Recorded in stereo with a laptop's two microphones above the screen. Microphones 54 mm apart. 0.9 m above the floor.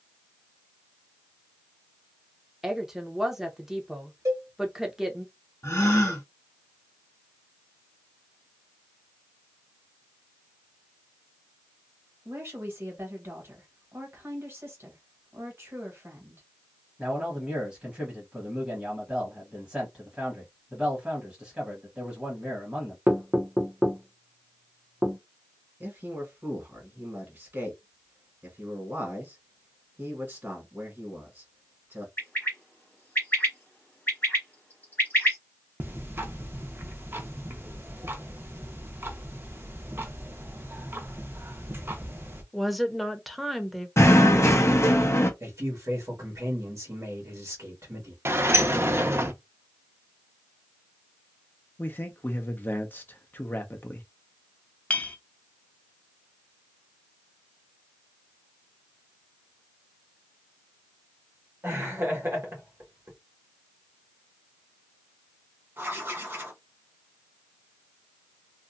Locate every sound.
2.6 s a woman speaking: 10° right (ahead or behind), 0.9 m
4.2 s a cowbell: 60° right (ahead or behind), 1.3 m
5.6 s a gasp: 60° left (ahead or behind), 1.1 m
12.2 s a woman speaking: 50° right (ahead or behind), 1.5 m
17.0 s a man speaking: 20° right (ahead or behind), 1.3 m
23.1 s knocking: 25° right (ahead or behind), 0.7 m
25.8 s a man speaking: 45° right (ahead or behind), 1.5 m
32.2 s a bird: 40° left (ahead or behind), 1.5 m
35.8 s ticking: 40° right (ahead or behind), 0.6 m
42.5 s a woman speaking: centre (ahead or behind), 0.7 m
44.0 s knocking: 55° left (ahead or behind), 0.5 m
45.4 s a man speaking: 60° right (ahead or behind), 1.2 m
48.2 s a sliding door: 50° right (ahead or behind), 0.5 m
51.8 s a man speaking: 35° left (ahead or behind), 0.6 m
54.9 s a clink: 20° left (ahead or behind), 0.6 m
61.6 s laughter: 50° right (ahead or behind), 1.4 m
65.8 s writing: 40° right (ahead or behind), 1.4 m